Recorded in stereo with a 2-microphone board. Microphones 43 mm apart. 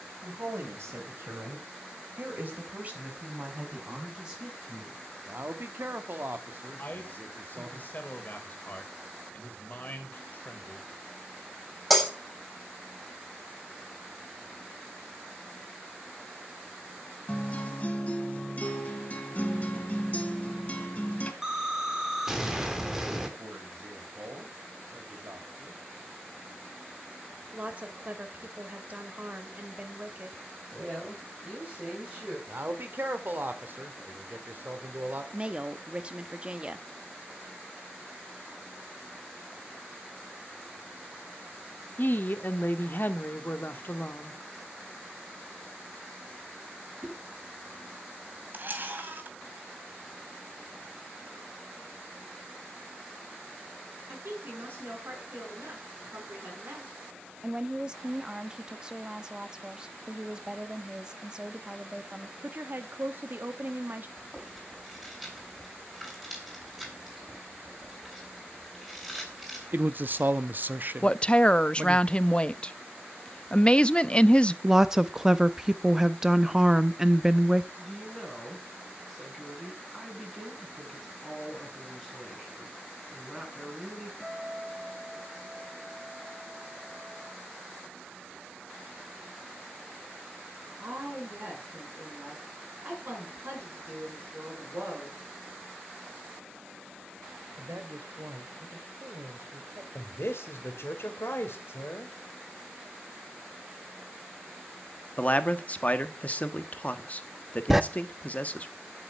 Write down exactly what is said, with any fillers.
"Your Holiness," said the curate, "here is the person of whom I had the honor to speak to you." "Now be careful, officer," I felt settle about his heart, and his mind trembled. Lots of clever people have done harm and been wicked. Well, you seem sure. Now be careful, officer, or you'll get yourself into a lot. Mayo, Richmond, Virginia. He and Lady Henry were left alone. I think you must know Hartfield enough to comprehend that. And when he was clean-armed, he took Sir Launcelot's horse, for he was better than his, and so departed they from it. Put your head close to the opening in my... It was a solemn assertion. What terrors when round he... him wait. Amazement in his... Lots of clever people have done harm and been wicked. Do you know, said Georgie, I begin to think it's all a hallucination, and that there really... Ah, yes, Prince Imolet. I find plenty to do in this world of woe. The bed was white, but the curtains were kept. And this is the Church of Christ, sir. The labyrinth spider has simply taught us that instinct possesses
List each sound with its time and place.
0.2 s a woman speaking: 80° right, 4.5 m; by 5.0 s 10° right (ahead or behind), 7 m
5.3 s a man speaking: 55° right (ahead or behind), 1.5 m
6.8 s a man speaking: 45° left (ahead or behind), 3.5 m
11.9 s breaking glass: 5° left (ahead or behind), 8.5 m
17.3 s a guitar: 30° left (ahead or behind), 2 m
21.4 s an explosion: 10° right (ahead or behind), 2.5 m
23.4 s a man speaking: 75° right (ahead or behind), 4 m
27.5 s a woman speaking: 40° right (ahead or behind), 2.5 m
30.7 s a woman speaking: 25° right (ahead or behind), 5 m
32.5 s a man speaking: 45° right (ahead or behind), 2.5 m
35.3 s a woman speaking: 25° right (ahead or behind), 1.0 m
42.0 s a woman speaking: 50° left (ahead or behind), 1.4 m
47.0 s a whoosh: 35° right (ahead or behind), 3.5 m
48.5 s a camera shutter: 45° right (ahead or behind), 2.5 m
54.1 s a woman speaking: 50° right (ahead or behind), 7.5 m
57.4 s a woman speaking: 15° right (ahead or behind), 1.0 m
62.4 s a woman speaking: 50° right (ahead or behind), 1.3 m
64.2 s chewing: centre (ahead or behind), 8 m
69.7 s a man speaking: 45° right (ahead or behind), 0.7 m
71.0 s a woman speaking: 25° left (ahead or behind), 0.5 m
74.6 s a woman speaking: 10° right (ahead or behind), 0.5 m
77.8 s a woman speaking: centre (ahead or behind), 6.5 m
84.2 s a guitar: 5° left (ahead or behind), 5.5 m
90.8 s a woman speaking: 50° right (ahead or behind), 8 m
97.6 s a woman speaking: 75° right (ahead or behind), 3 m
100.0 s a man speaking: 65° left (ahead or behind), 3 m
105.2 s a man speaking: 35° left (ahead or behind), 1.2 m
107.7 s writing: 10° right (ahead or behind), 0.7 m